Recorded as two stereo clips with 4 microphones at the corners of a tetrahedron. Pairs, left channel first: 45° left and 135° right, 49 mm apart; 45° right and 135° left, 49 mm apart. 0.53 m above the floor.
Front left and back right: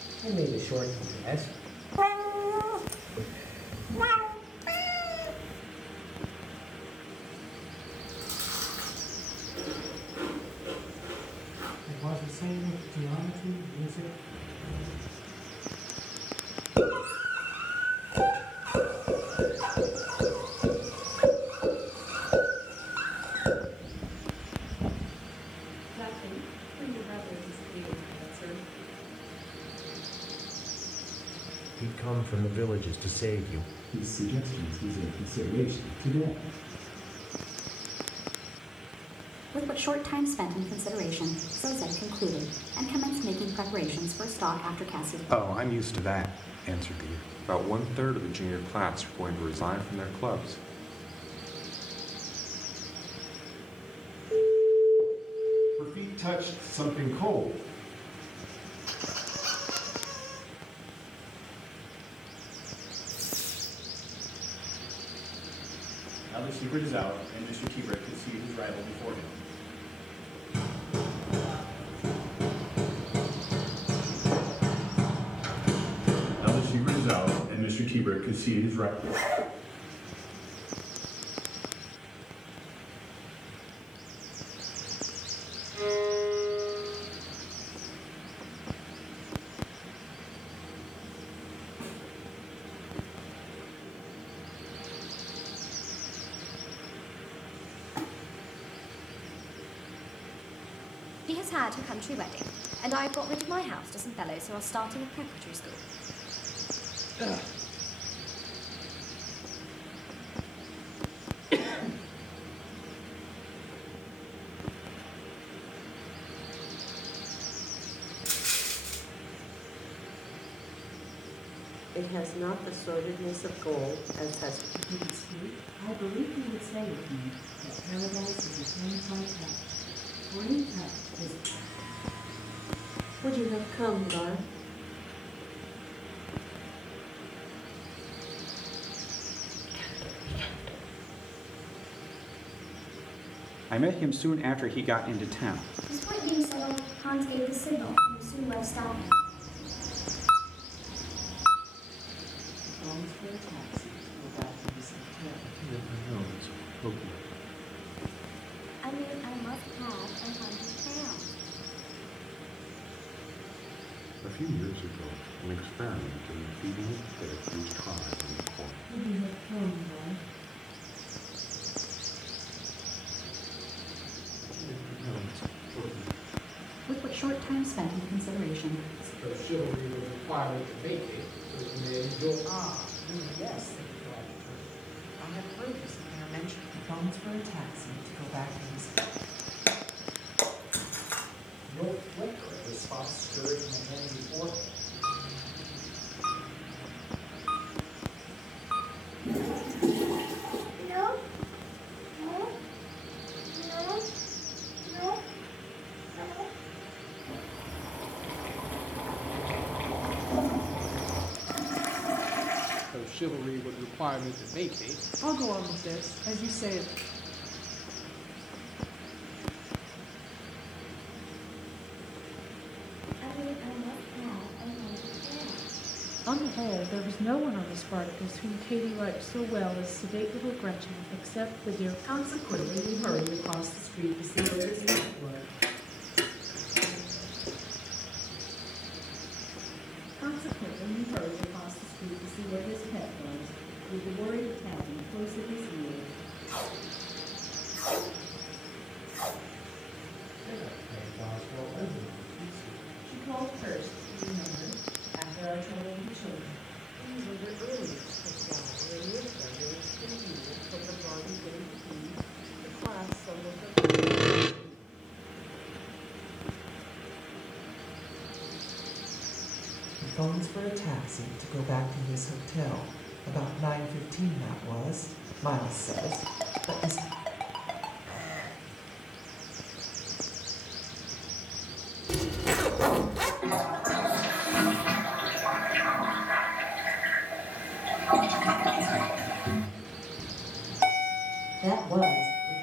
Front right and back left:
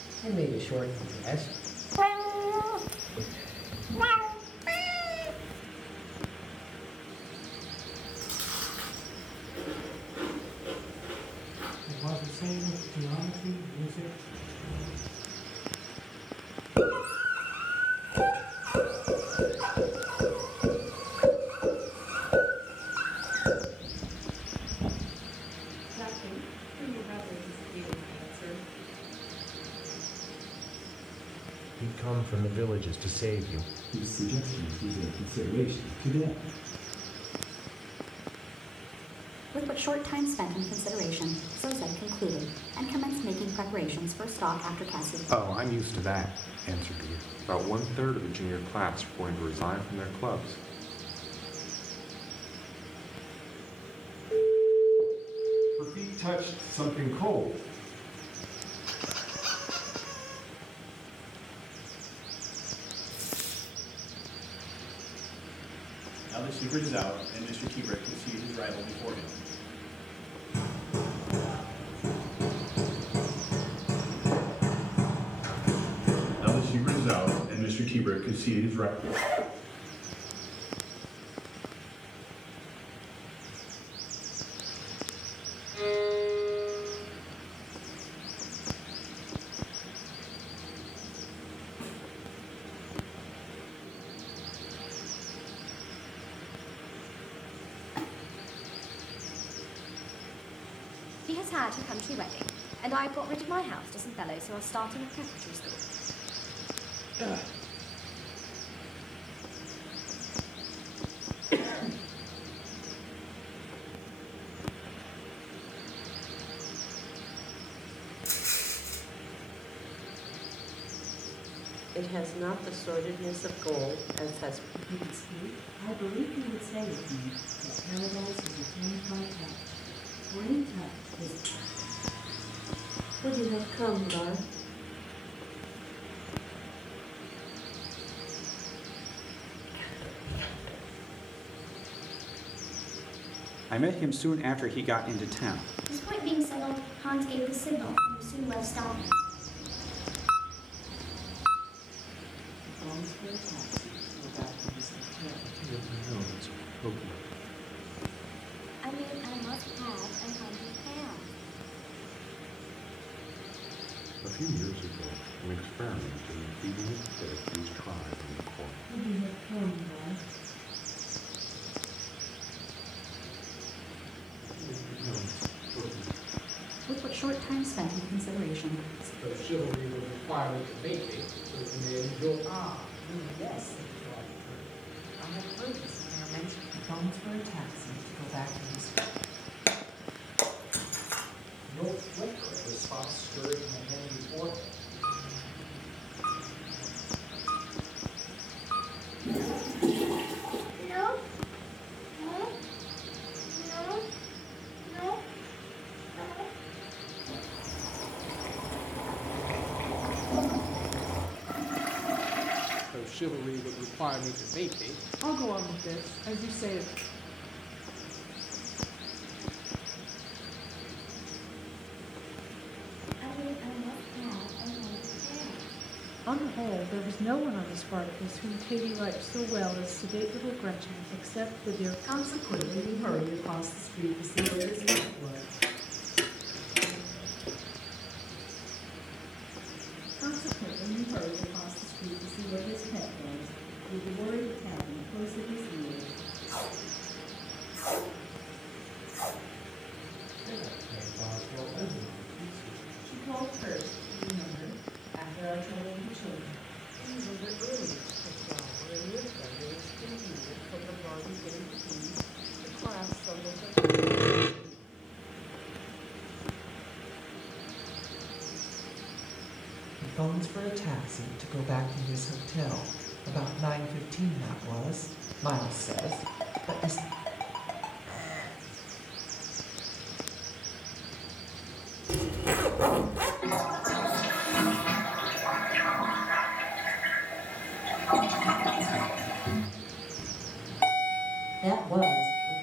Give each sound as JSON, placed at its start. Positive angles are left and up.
{"t": 0.2, "sound": "a man speaking", "azimuth_deg": -125, "distance_m": 2.0}
{"t": 2.0, "sound": "a cat meowing", "azimuth_deg": -165, "distance_m": 0.6}
{"t": 4.6, "sound": "a cat meowing", "azimuth_deg": 50, "distance_m": 0.6}
{"t": 7.9, "sound": "chewing", "azimuth_deg": -160, "distance_m": 4.5}
{"t": 11.9, "sound": "a man speaking", "azimuth_deg": -115, "distance_m": 3.5}
{"t": 14.3, "sound": "a cupboard door", "azimuth_deg": -85, "distance_m": 2.5}
{"t": 16.8, "sound": "a scream", "azimuth_deg": -175, "distance_m": 3.5}
{"t": 23.6, "sound": "breathing", "azimuth_deg": 170, "distance_m": 0.6}
{"t": 25.9, "sound": "a woman speaking", "azimuth_deg": -165, "distance_m": 3.5}
{"t": 31.8, "sound": "a man speaking", "azimuth_deg": 85, "distance_m": 1.0}
{"t": 33.9, "sound": "a man speaking", "azimuth_deg": -175, "distance_m": 4.5}
{"t": 39.5, "sound": "a woman speaking", "azimuth_deg": 180, "distance_m": 1.4}
{"t": 45.3, "sound": "a man speaking", "azimuth_deg": 105, "distance_m": 0.8}
{"t": 47.5, "sound": "a man speaking", "azimuth_deg": -55, "distance_m": 0.9}
{"t": 54.3, "sound": "an alarm", "azimuth_deg": -85, "distance_m": 3.5}
{"t": 55.8, "sound": "a man speaking", "azimuth_deg": -175, "distance_m": 4.0}
{"t": 58.9, "sound": "a squeak", "azimuth_deg": -155, "distance_m": 3.5}
{"t": 63.1, "sound": "a dropped coin", "azimuth_deg": -150, "distance_m": 7.0}
{"t": 66.3, "sound": "a man speaking", "azimuth_deg": -140, "distance_m": 3.0}
{"t": 70.5, "sound": "hammering", "azimuth_deg": -60, "distance_m": 2.0}
{"t": 76.4, "sound": "a man speaking", "azimuth_deg": -160, "distance_m": 6.0}
{"t": 79.0, "sound": "a zipper", "azimuth_deg": -145, "distance_m": 5.0}
{"t": 85.7, "sound": "a violin", "azimuth_deg": -140, "distance_m": 2.5}
{"t": 91.8, "sound": "a snare drum", "azimuth_deg": -90, "distance_m": 2.5}
{"t": 98.0, "sound": "a splash", "azimuth_deg": -110, "distance_m": 1.4}
{"t": 101.3, "sound": "a woman speaking", "azimuth_deg": -60, "distance_m": 0.8}
{"t": 107.2, "sound": "a gasp", "azimuth_deg": 105, "distance_m": 0.7}
{"t": 111.5, "sound": "a cough", "azimuth_deg": -45, "distance_m": 1.8}
{"t": 118.2, "sound": "an explosion", "azimuth_deg": -35, "distance_m": 4.0}
{"t": 122.0, "sound": "a woman speaking", "azimuth_deg": 30, "distance_m": 1.3}
{"t": 124.8, "sound": "a woman speaking", "azimuth_deg": -130, "distance_m": 6.5}
{"t": 131.4, "sound": "a buzzer", "azimuth_deg": -150, "distance_m": 6.0}
{"t": 133.2, "sound": "a woman speaking", "azimuth_deg": -60, "distance_m": 1.4}
{"t": 139.7, "sound": "whispering", "azimuth_deg": -30, "distance_m": 3.5}
{"t": 143.7, "sound": "a man speaking", "azimuth_deg": -125, "distance_m": 0.8}
{"t": 145.9, "sound": "a woman speaking", "azimuth_deg": 35, "distance_m": 2.5}
{"t": 148.0, "sound": "a camera shutter", "azimuth_deg": 85, "distance_m": 0.7}
{"t": 152.7, "sound": "a woman speaking", "azimuth_deg": -145, "distance_m": 6.0}
{"t": 155.4, "sound": "a man speaking", "azimuth_deg": -140, "distance_m": 1.0}
{"t": 158.8, "sound": "a woman speaking", "azimuth_deg": 35, "distance_m": 1.1}
{"t": 164.2, "sound": "a man speaking", "azimuth_deg": -90, "distance_m": 1.3}
{"t": 168.9, "sound": "a woman speaking", "azimuth_deg": -170, "distance_m": 6.0}
{"t": 174.4, "sound": "a man speaking", "azimuth_deg": -45, "distance_m": 4.0}
{"t": 176.9, "sound": "a woman speaking", "azimuth_deg": -155, "distance_m": 1.2}
{"t": 179.2, "sound": "a man speaking", "azimuth_deg": -145, "distance_m": 6.5}
{"t": 182.4, "sound": "a woman speaking", "azimuth_deg": -30, "distance_m": 3.0}
{"t": 186.7, "sound": "a woman speaking", "azimuth_deg": -100, "distance_m": 3.5}
{"t": 189.0, "sound": "breaking glass", "azimuth_deg": -5, "distance_m": 1.3}
{"t": 191.7, "sound": "a man speaking", "azimuth_deg": -165, "distance_m": 4.0}
{"t": 195.0, "sound": "a camera shutter", "azimuth_deg": -55, "distance_m": 1.0}
{"t": 199.2, "sound": "a toilet flushing", "azimuth_deg": -140, "distance_m": 6.5}
{"t": 200.8, "sound": "a child speaking", "azimuth_deg": -120, "distance_m": 0.7}
{"t": 207.2, "sound": "boiling", "azimuth_deg": -80, "distance_m": 2.5}
{"t": 210.3, "sound": "a toilet flushing", "azimuth_deg": 15, "distance_m": 2.0}
{"t": 212.9, "sound": "a man speaking", "azimuth_deg": -135, "distance_m": 0.6}
{"t": 215.2, "sound": "a woman speaking", "azimuth_deg": -55, "distance_m": 0.7}
{"t": 217.0, "sound": "a finger snap", "azimuth_deg": -145, "distance_m": 5.0}
{"t": 223.2, "sound": "a woman speaking", "azimuth_deg": 180, "distance_m": 3.5}
{"t": 226.3, "sound": "a woman speaking", "azimuth_deg": 90, "distance_m": 0.7}
{"t": 232.0, "sound": "a woman speaking", "azimuth_deg": -15, "distance_m": 3.0}
{"t": 234.4, "sound": "a thud", "azimuth_deg": -130, "distance_m": 1.5}
{"t": 240.2, "sound": "a woman speaking", "azimuth_deg": -35, "distance_m": 2.5}
{"t": 246.5, "sound": "tape being pulled", "azimuth_deg": -20, "distance_m": 1.5}
{"t": 250.4, "sound": "a man speaking", "azimuth_deg": -175, "distance_m": 3.5}
{"t": 253.0, "sound": "a woman speaking", "azimuth_deg": -155, "distance_m": 3.5}
{"t": 257.0, "sound": "a woman speaking", "azimuth_deg": -130, "distance_m": 1.6}
{"t": 263.8, "sound": "sawing", "azimuth_deg": -55, "distance_m": 0.5}
{"t": 270.0, "sound": "a woman speaking", "azimuth_deg": 30, "distance_m": 1.8}
{"t": 276.0, "sound": "a ringtone", "azimuth_deg": -45, "distance_m": 1.5}
{"t": 278.0, "sound": "a squeak", "azimuth_deg": 175, "distance_m": 2.5}
{"t": 282.1, "sound": "a zipper", "azimuth_deg": 135, "distance_m": 1.1}
{"t": 283.4, "sound": "a toilet flushing", "azimuth_deg": -90, "distance_m": 1.2}
{"t": 290.2, "sound": "a bell", "azimuth_deg": -95, "distance_m": 1.9}
{"t": 291.6, "sound": "a woman speaking", "azimuth_deg": -130, "distance_m": 3.5}